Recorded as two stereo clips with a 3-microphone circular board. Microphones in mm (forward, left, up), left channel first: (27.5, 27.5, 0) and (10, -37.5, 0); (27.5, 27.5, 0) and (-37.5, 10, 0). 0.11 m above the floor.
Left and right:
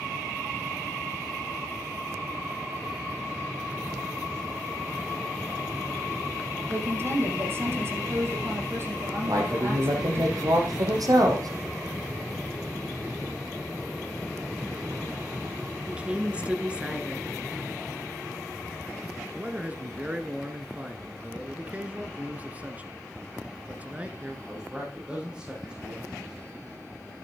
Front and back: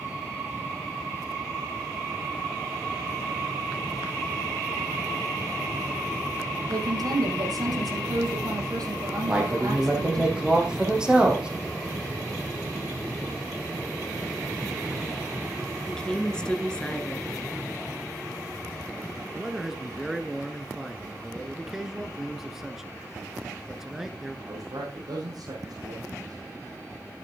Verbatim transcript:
They contended that sentence imposed upon a person for unlawful Why couldn't he let them make laws for themselves? The king stood beside her. The weather has been very warm and fine, with occasional gleams of sunshine. But tonight there was a dozen seconds.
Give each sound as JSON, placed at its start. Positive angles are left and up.
{"t": 6.7, "sound": "a woman speaking", "azimuth_deg": -155, "distance_m": 5.0}
{"t": 9.2, "sound": "a man speaking", "azimuth_deg": -90, "distance_m": 4.0}
{"t": 15.9, "sound": "a woman speaking", "azimuth_deg": -50, "distance_m": 1.9}
{"t": 19.3, "sound": "a man speaking", "azimuth_deg": -90, "distance_m": 1.3}
{"t": 24.5, "sound": "a man speaking", "azimuth_deg": 175, "distance_m": 4.5}